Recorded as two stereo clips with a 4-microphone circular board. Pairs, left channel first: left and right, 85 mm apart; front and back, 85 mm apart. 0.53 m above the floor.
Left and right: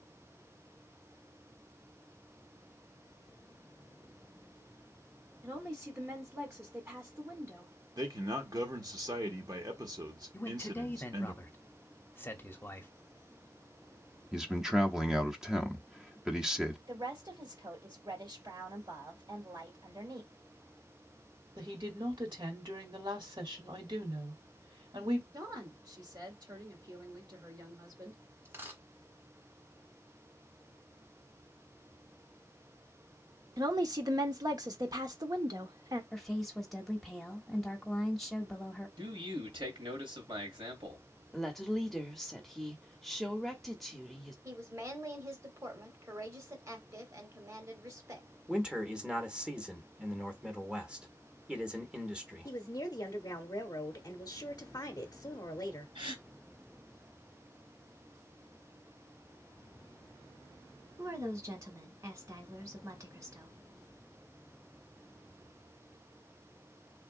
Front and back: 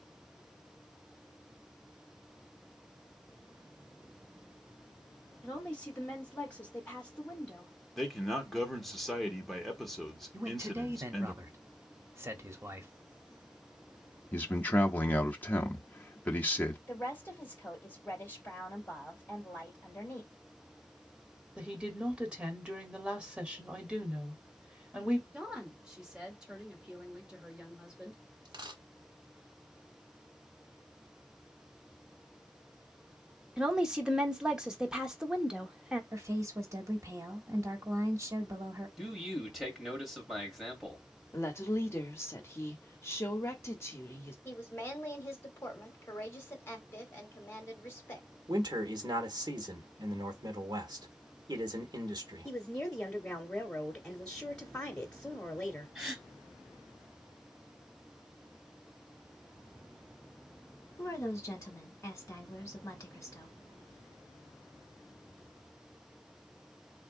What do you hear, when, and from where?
5.4 s a woman speaking: 60° right, 1.5 m
8.0 s a man speaking: 85° right, 1.3 m
10.3 s a man speaking: 140° left, 0.8 m
14.3 s a man speaking: 15° right, 0.6 m
16.9 s a woman speaking: 65° right, 2.5 m
21.6 s a woman speaking: 105° right, 1.8 m
25.3 s a woman speaking: 100° right, 1.8 m
28.4 s a dropped coin: 155° right, 1.3 m
33.6 s a woman speaking: 100° right, 1.0 m
36.1 s a woman speaking: 175° left, 1.3 m
39.0 s a man speaking: 90° right, 2 m
41.3 s a woman speaking: 5° left, 0.9 m
44.5 s a woman speaking: 50° right, 1.6 m
48.5 s a man speaking: 170° right, 1.1 m
52.5 s a woman speaking: 75° left, 0.9 m
56.0 s a gasp: 95° right, 2.5 m
61.0 s a woman speaking: 50° right, 2 m